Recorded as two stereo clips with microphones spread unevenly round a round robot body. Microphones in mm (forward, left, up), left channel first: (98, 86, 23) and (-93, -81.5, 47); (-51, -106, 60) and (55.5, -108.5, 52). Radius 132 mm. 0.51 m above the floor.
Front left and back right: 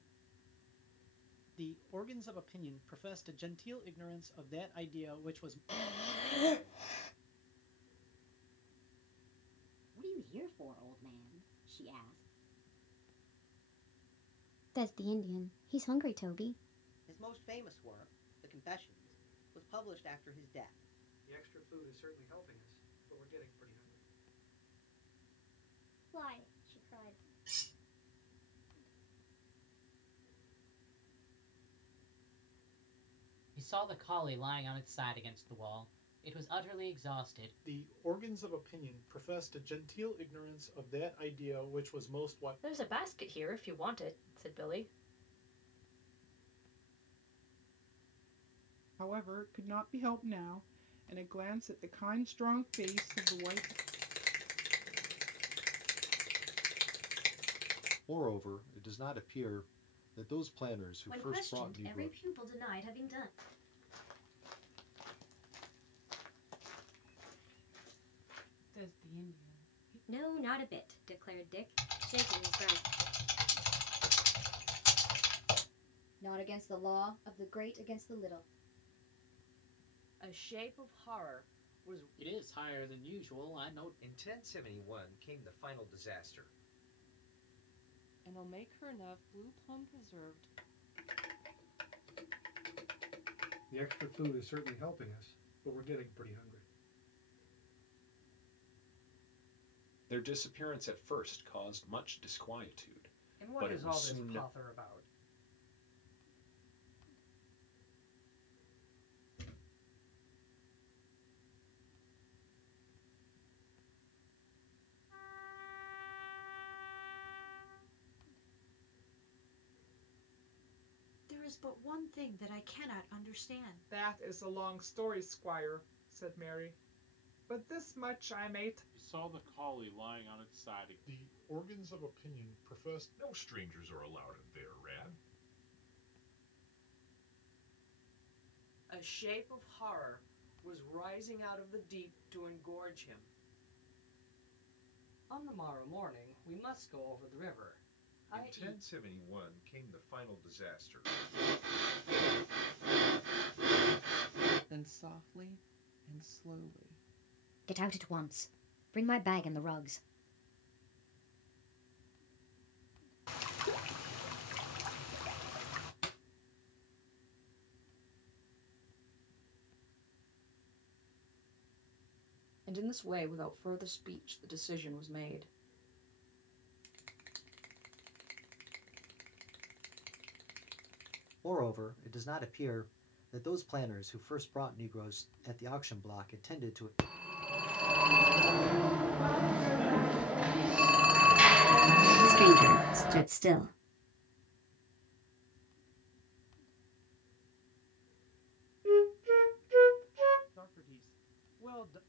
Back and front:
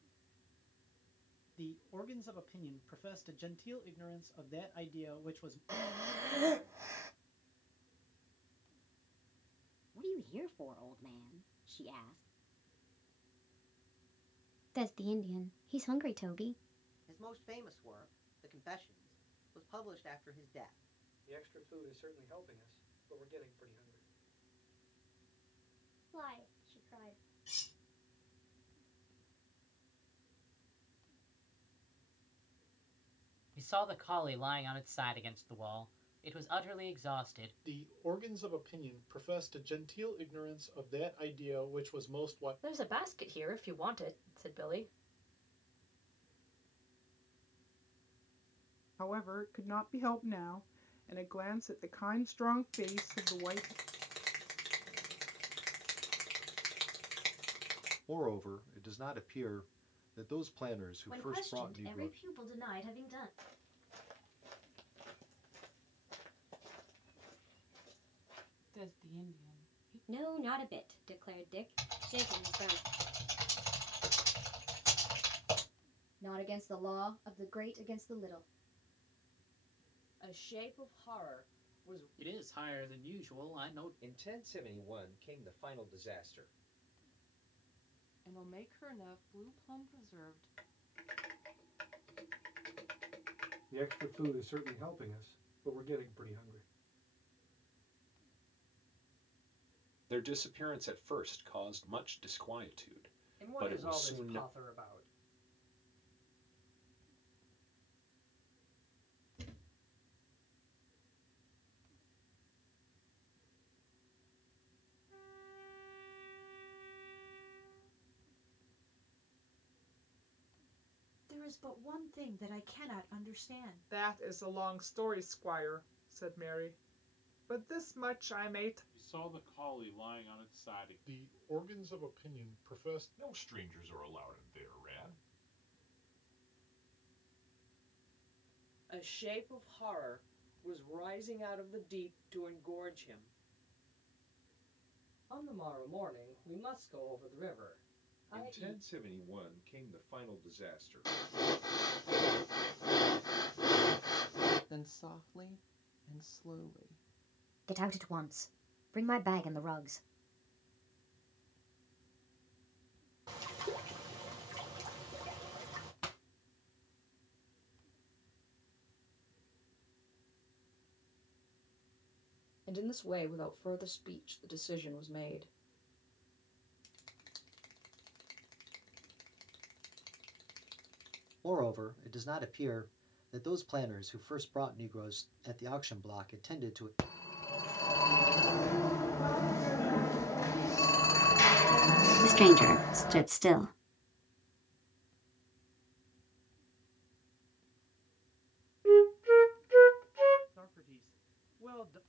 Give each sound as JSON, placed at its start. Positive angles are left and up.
{"t": 1.6, "sound": "a man speaking", "azimuth_deg": 115, "distance_m": 0.9}
{"t": 5.7, "sound": "breathing", "azimuth_deg": 20, "distance_m": 0.8}
{"t": 9.9, "sound": "a woman speaking", "azimuth_deg": -80, "distance_m": 0.8}
{"t": 14.8, "sound": "a woman speaking", "azimuth_deg": 60, "distance_m": 0.6}
{"t": 17.1, "sound": "a man speaking", "azimuth_deg": 85, "distance_m": 1.0}
{"t": 21.3, "sound": "a man speaking", "azimuth_deg": 15, "distance_m": 2.5}
{"t": 26.1, "sound": "a woman speaking", "azimuth_deg": 80, "distance_m": 1.0}
{"t": 27.5, "sound": "cutlery clinking", "azimuth_deg": 165, "distance_m": 1.3}
{"t": 33.6, "sound": "a man speaking", "azimuth_deg": -65, "distance_m": 1.4}
{"t": 37.6, "sound": "a man speaking", "azimuth_deg": -35, "distance_m": 1.7}
{"t": 42.6, "sound": "a woman speaking", "azimuth_deg": -40, "distance_m": 2.0}
{"t": 49.0, "sound": "a woman speaking", "azimuth_deg": -145, "distance_m": 0.8}
{"t": 52.7, "sound": "a finger snap", "azimuth_deg": 85, "distance_m": 1.4}
{"t": 58.1, "sound": "a man speaking", "azimuth_deg": 55, "distance_m": 0.9}
{"t": 61.1, "sound": "a woman speaking", "azimuth_deg": 95, "distance_m": 2.5}
{"t": 63.4, "sound": "footsteps", "azimuth_deg": -15, "distance_m": 1.5}
{"t": 68.7, "sound": "a woman speaking", "azimuth_deg": 5, "distance_m": 2.5}
{"t": 70.1, "sound": "a woman speaking", "azimuth_deg": 10, "distance_m": 1.2}
{"t": 71.8, "sound": "typing on a keyboard", "azimuth_deg": 70, "distance_m": 1.8}
{"t": 76.2, "sound": "a woman speaking", "azimuth_deg": 25, "distance_m": 1.3}
{"t": 80.2, "sound": "a woman speaking", "azimuth_deg": 130, "distance_m": 1.0}
{"t": 82.2, "sound": "a man speaking", "azimuth_deg": -5, "distance_m": 1.5}
{"t": 84.0, "sound": "a man speaking", "azimuth_deg": 30, "distance_m": 2.0}
{"t": 88.2, "sound": "a woman speaking", "azimuth_deg": 95, "distance_m": 0.9}
{"t": 90.6, "sound": "typing on a keyboard", "azimuth_deg": 95, "distance_m": 1.0}
{"t": 93.7, "sound": "a man speaking", "azimuth_deg": 40, "distance_m": 1.8}
{"t": 100.1, "sound": "a man speaking", "azimuth_deg": -15, "distance_m": 1.8}
{"t": 103.4, "sound": "a man speaking", "azimuth_deg": 15, "distance_m": 3.0}
{"t": 109.4, "sound": "a thud", "azimuth_deg": 10, "distance_m": 2.5}
{"t": 115.1, "sound": "a trumpet", "azimuth_deg": 30, "distance_m": 1.8}
{"t": 121.3, "sound": "a woman speaking", "azimuth_deg": 55, "distance_m": 1.8}
{"t": 123.9, "sound": "a woman speaking", "azimuth_deg": -60, "distance_m": 1.9}
{"t": 128.9, "sound": "a man speaking", "azimuth_deg": 150, "distance_m": 1.1}
{"t": 131.1, "sound": "a man speaking", "azimuth_deg": -30, "distance_m": 2.0}
{"t": 133.2, "sound": "a man speaking", "azimuth_deg": 15, "distance_m": 3.0}
{"t": 138.9, "sound": "a woman speaking", "azimuth_deg": 25, "distance_m": 2.0}
{"t": 145.3, "sound": "a man speaking", "azimuth_deg": 40, "distance_m": 1.6}
{"t": 148.3, "sound": "a man speaking", "azimuth_deg": 25, "distance_m": 1.9}
{"t": 151.1, "sound": "breathing", "azimuth_deg": -140, "distance_m": 0.9}
{"t": 154.7, "sound": "a woman speaking", "azimuth_deg": -175, "distance_m": 0.7}
{"t": 157.7, "sound": "a woman speaking", "azimuth_deg": 25, "distance_m": 0.8}
{"t": 163.3, "sound": "a bird", "azimuth_deg": 50, "distance_m": 0.9}
{"t": 166.0, "sound": "a pop", "azimuth_deg": 95, "distance_m": 2.5}
{"t": 172.7, "sound": "a woman speaking", "azimuth_deg": 150, "distance_m": 1.5}
{"t": 176.8, "sound": "a finger snap", "azimuth_deg": 135, "distance_m": 0.7}
{"t": 181.4, "sound": "a man speaking", "azimuth_deg": -30, "distance_m": 1.3}
{"t": 187.0, "sound": "a phone ringing", "azimuth_deg": 130, "distance_m": 0.5}
{"t": 192.2, "sound": "a woman speaking", "azimuth_deg": -85, "distance_m": 1.3}
{"t": 198.8, "sound": "a flute", "azimuth_deg": -75, "distance_m": 0.9}
{"t": 200.6, "sound": "a man speaking", "azimuth_deg": 50, "distance_m": 1.0}